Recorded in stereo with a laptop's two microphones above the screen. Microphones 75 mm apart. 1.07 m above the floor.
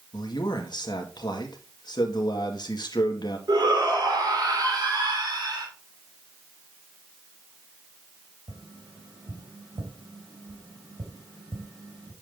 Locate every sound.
0.1 s a man speaking: 70° left (ahead or behind), 2 m
3.5 s a shout: 65° right (ahead or behind), 3.5 m
8.5 s tapping: 85° right, 3.5 m